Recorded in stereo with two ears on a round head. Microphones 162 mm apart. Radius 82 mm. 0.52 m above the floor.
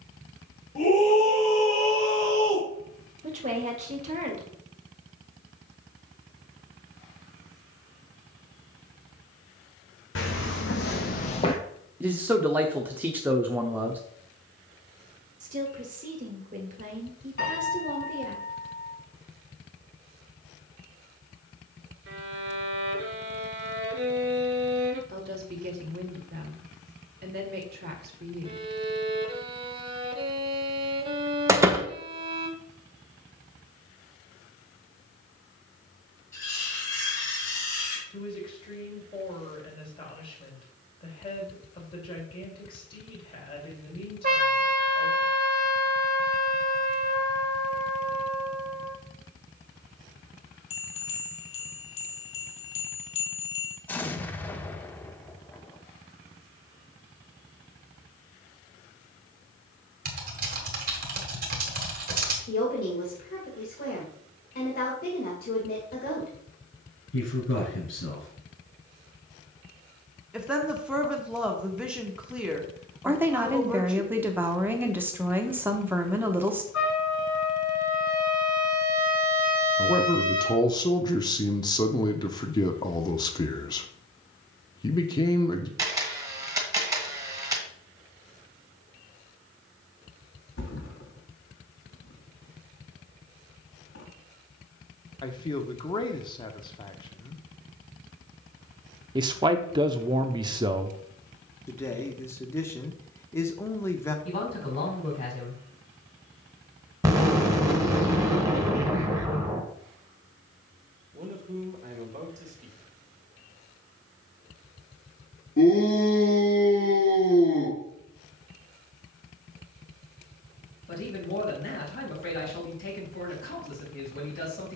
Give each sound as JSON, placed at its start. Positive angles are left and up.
{"t": 0.8, "sound": "a scream", "side_deg": 40, "distance_m": 2.0}
{"t": 3.2, "sound": "a woman speaking", "side_deg": -40, "distance_m": 1.7}
{"t": 10.2, "sound": "footsteps", "side_deg": 75, "distance_m": 2.5}
{"t": 12.0, "sound": "a man speaking", "side_deg": -10, "distance_m": 0.7}
{"t": 15.4, "sound": "a woman speaking", "side_deg": -45, "distance_m": 1.9}
{"t": 17.4, "sound": "a piano", "side_deg": 50, "distance_m": 4.0}
{"t": 22.1, "sound": "a violin", "side_deg": -75, "distance_m": 1.2}
{"t": 25.1, "sound": "a woman speaking", "side_deg": -60, "distance_m": 2.0}
{"t": 28.4, "sound": "a violin", "side_deg": -30, "distance_m": 0.9}
{"t": 31.5, "sound": "a door slam", "side_deg": -15, "distance_m": 0.8}
{"t": 36.3, "sound": "cutlery clinking", "side_deg": 15, "distance_m": 2.5}
{"t": 38.1, "sound": "a woman speaking", "side_deg": 30, "distance_m": 2.5}
{"t": 44.2, "sound": "a trumpet", "side_deg": -50, "distance_m": 1.6}
{"t": 50.7, "sound": "a bell", "side_deg": 35, "distance_m": 1.3}
{"t": 53.9, "sound": "an explosion", "side_deg": 10, "distance_m": 0.7}
{"t": 60.0, "sound": "typing on a keyboard", "side_deg": -50, "distance_m": 1.9}
{"t": 62.5, "sound": "a woman speaking", "side_deg": 50, "distance_m": 1.6}
{"t": 67.1, "sound": "a man speaking", "side_deg": 75, "distance_m": 3.5}
{"t": 70.3, "sound": "a woman speaking", "side_deg": -5, "distance_m": 1.2}
{"t": 73.0, "sound": "a woman speaking", "side_deg": -10, "distance_m": 0.9}
{"t": 76.7, "sound": "a trumpet", "side_deg": 80, "distance_m": 3.5}
{"t": 79.8, "sound": "a man speaking", "side_deg": 20, "distance_m": 0.6}
{"t": 85.8, "sound": "a camera shutter", "side_deg": -20, "distance_m": 1.6}
{"t": 90.6, "sound": "a thud", "side_deg": 75, "distance_m": 1.8}
{"t": 95.2, "sound": "a man speaking", "side_deg": 25, "distance_m": 0.8}
{"t": 99.2, "sound": "a man speaking", "side_deg": -25, "distance_m": 0.7}
{"t": 101.7, "sound": "a man speaking", "side_deg": 15, "distance_m": 0.8}
{"t": 104.2, "sound": "a man speaking", "side_deg": 40, "distance_m": 5.0}
{"t": 107.0, "sound": "an explosion", "side_deg": -20, "distance_m": 1.5}
{"t": 111.1, "sound": "a man speaking", "side_deg": -45, "distance_m": 1.7}
{"t": 115.6, "sound": "a shout", "side_deg": 50, "distance_m": 4.5}
{"t": 120.9, "sound": "a man speaking", "side_deg": 50, "distance_m": 4.0}